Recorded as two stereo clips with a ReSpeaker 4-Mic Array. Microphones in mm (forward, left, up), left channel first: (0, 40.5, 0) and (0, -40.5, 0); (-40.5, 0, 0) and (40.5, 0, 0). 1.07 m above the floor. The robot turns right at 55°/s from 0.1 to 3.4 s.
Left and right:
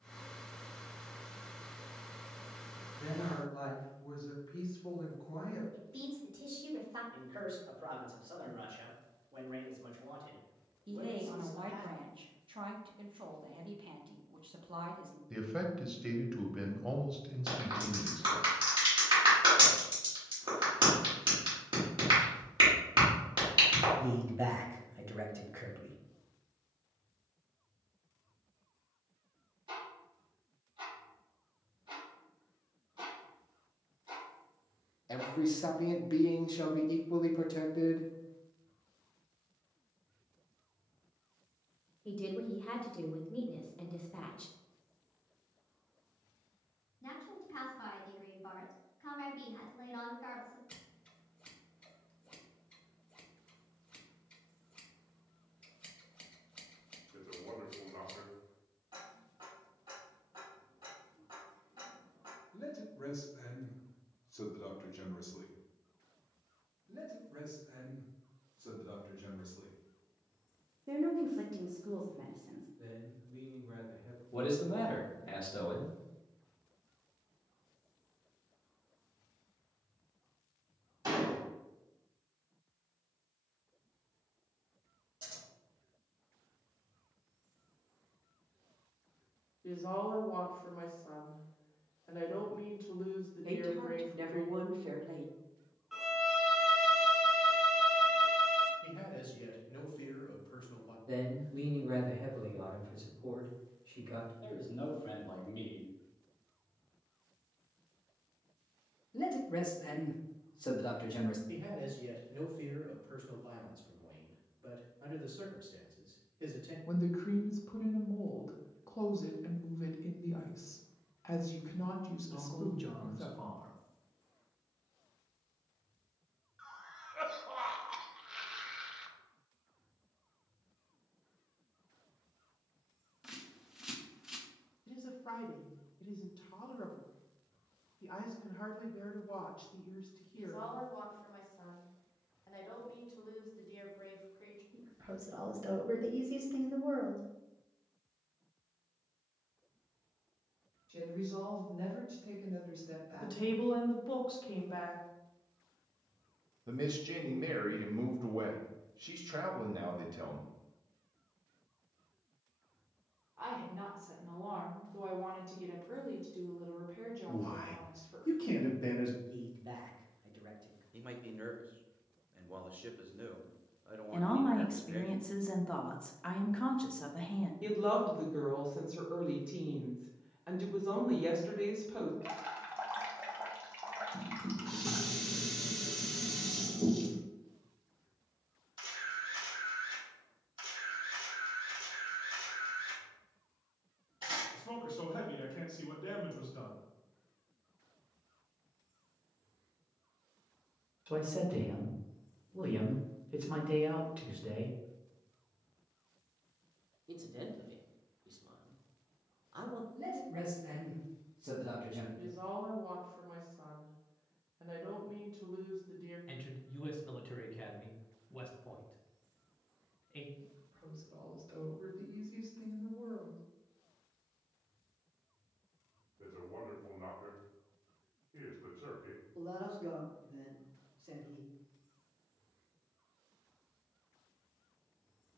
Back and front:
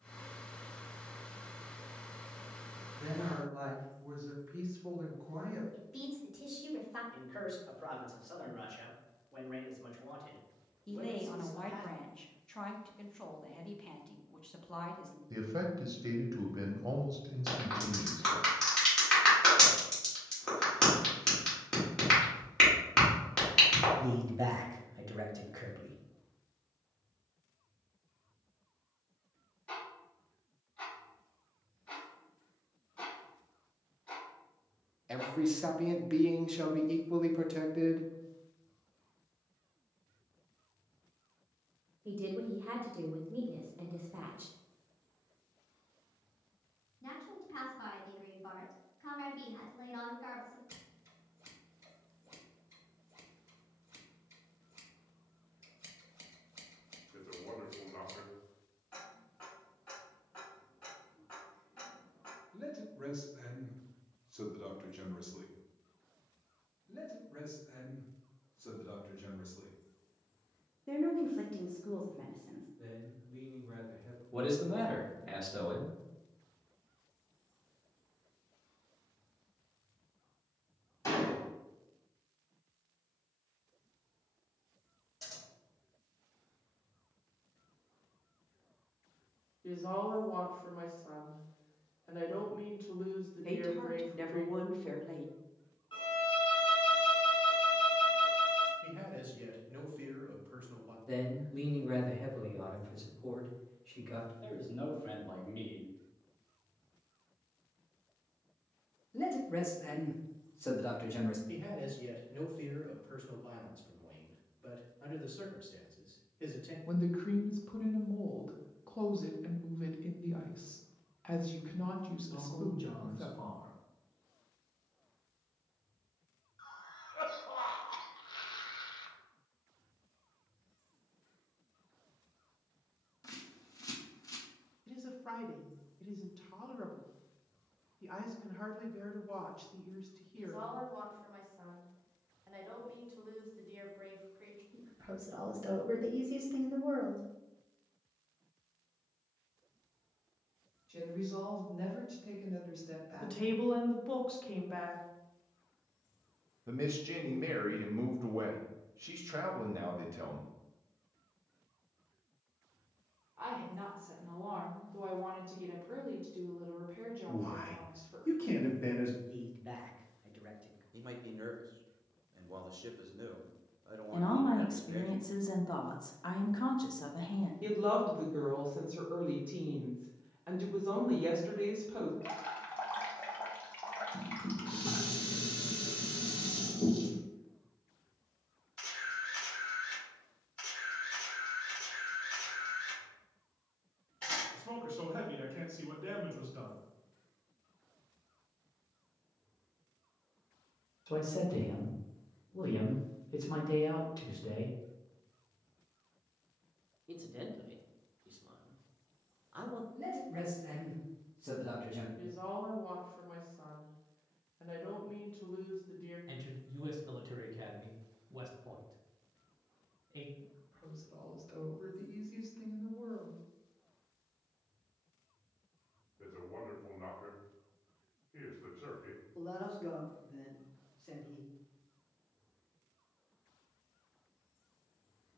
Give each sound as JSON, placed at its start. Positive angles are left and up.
{"t": 3.0, "sound": "a woman speaking", "azimuth_deg": 45, "distance_m": 1.2}
{"t": 5.7, "sound": "a woman speaking", "azimuth_deg": -85, "distance_m": 1.7}
{"t": 7.1, "sound": "a man speaking", "azimuth_deg": -90, "distance_m": 1.5}
{"t": 10.9, "sound": "a woman speaking", "azimuth_deg": -100, "distance_m": 0.7}
{"t": 15.3, "sound": "a man speaking", "azimuth_deg": -10, "distance_m": 0.7}
{"t": 17.5, "sound": "a crack", "azimuth_deg": -100, "distance_m": 1.5}
{"t": 24.0, "sound": "a man speaking", "azimuth_deg": -35, "distance_m": 0.7}
{"t": 29.7, "sound": "ticking", "azimuth_deg": -105, "distance_m": 1.1}
{"t": 35.1, "sound": "a man speaking", "azimuth_deg": 80, "distance_m": 0.5}
{"t": 42.0, "sound": "a woman speaking", "azimuth_deg": 30, "distance_m": 0.8}
{"t": 47.0, "sound": "a woman speaking", "azimuth_deg": 130, "distance_m": 1.5}
{"t": 50.7, "sound": "scissors", "azimuth_deg": 25, "distance_m": 0.9}
{"t": 57.1, "sound": "a man speaking", "azimuth_deg": -120, "distance_m": 1.0}
{"t": 58.9, "sound": "ticking", "azimuth_deg": -105, "distance_m": 1.9}
{"t": 62.5, "sound": "a man speaking", "azimuth_deg": 75, "distance_m": 0.6}
{"t": 66.9, "sound": "a man speaking", "azimuth_deg": -120, "distance_m": 1.9}
{"t": 70.9, "sound": "a woman speaking", "azimuth_deg": -105, "distance_m": 0.6}
{"t": 72.8, "sound": "a man speaking", "azimuth_deg": -95, "distance_m": 1.7}
{"t": 74.3, "sound": "a man speaking", "azimuth_deg": 90, "distance_m": 0.8}
{"t": 81.0, "sound": "a door slam", "azimuth_deg": -130, "distance_m": 1.5}
{"t": 85.2, "sound": "scissors", "azimuth_deg": -90, "distance_m": 1.7}
{"t": 89.6, "sound": "a woman speaking", "azimuth_deg": 120, "distance_m": 1.3}
{"t": 93.4, "sound": "a woman speaking", "azimuth_deg": -95, "distance_m": 0.9}
{"t": 95.9, "sound": "a violin", "azimuth_deg": -175, "distance_m": 0.6}
{"t": 98.8, "sound": "a man speaking", "azimuth_deg": 65, "distance_m": 0.9}
{"t": 101.1, "sound": "a man speaking", "azimuth_deg": -90, "distance_m": 1.7}
{"t": 104.4, "sound": "a man speaking", "azimuth_deg": 110, "distance_m": 1.4}
{"t": 109.1, "sound": "a man speaking", "azimuth_deg": 120, "distance_m": 0.9}
{"t": 111.5, "sound": "a man speaking", "azimuth_deg": -105, "distance_m": 1.8}
{"t": 116.9, "sound": "a woman speaking", "azimuth_deg": 115, "distance_m": 0.6}
{"t": 122.3, "sound": "a man speaking", "azimuth_deg": 180, "distance_m": 0.9}
{"t": 126.6, "sound": "a cough", "azimuth_deg": -170, "distance_m": 0.6}
{"t": 133.2, "sound": "a bird", "azimuth_deg": -170, "distance_m": 0.6}
{"t": 134.9, "sound": "a woman speaking", "azimuth_deg": 95, "distance_m": 0.6}
{"t": 140.4, "sound": "a woman speaking", "azimuth_deg": 65, "distance_m": 1.2}
{"t": 144.7, "sound": "a woman speaking", "azimuth_deg": -55, "distance_m": 0.9}
{"t": 150.9, "sound": "a woman speaking", "azimuth_deg": -85, "distance_m": 1.7}
{"t": 153.2, "sound": "a woman speaking", "azimuth_deg": 100, "distance_m": 0.9}
{"t": 156.7, "sound": "a man speaking", "azimuth_deg": -55, "distance_m": 0.8}
{"t": 163.4, "sound": "a woman speaking", "azimuth_deg": -55, "distance_m": 0.6}
{"t": 167.3, "sound": "a man speaking", "azimuth_deg": 120, "distance_m": 1.0}
{"t": 169.2, "sound": "a man speaking", "azimuth_deg": -75, "distance_m": 0.7}
{"t": 170.9, "sound": "a man speaking", "azimuth_deg": -25, "distance_m": 0.5}
{"t": 174.1, "sound": "a woman speaking", "azimuth_deg": 165, "distance_m": 0.5}
{"t": 177.6, "sound": "a woman speaking", "azimuth_deg": -40, "distance_m": 0.6}
{"t": 182.2, "sound": "dripping", "azimuth_deg": -135, "distance_m": 0.7}
{"t": 184.1, "sound": "dishes clattering", "azimuth_deg": 175, "distance_m": 0.9}
{"t": 188.8, "sound": "a camera shutter", "azimuth_deg": -105, "distance_m": 1.4}
{"t": 194.5, "sound": "a man speaking", "azimuth_deg": 60, "distance_m": 1.2}
{"t": 201.1, "sound": "a man speaking", "azimuth_deg": -160, "distance_m": 1.0}
{"t": 207.1, "sound": "a man speaking", "azimuth_deg": -70, "distance_m": 0.7}
{"t": 209.9, "sound": "a man speaking", "azimuth_deg": -65, "distance_m": 1.3}
{"t": 212.2, "sound": "a woman speaking", "azimuth_deg": -115, "distance_m": 0.6}
{"t": 216.3, "sound": "a man speaking", "azimuth_deg": 20, "distance_m": 0.8}
{"t": 220.4, "sound": "a woman speaking", "azimuth_deg": -90, "distance_m": 1.8}
{"t": 226.2, "sound": "a man speaking", "azimuth_deg": -100, "distance_m": 2.0}
{"t": 229.3, "sound": "a man speaking", "azimuth_deg": -100, "distance_m": 1.4}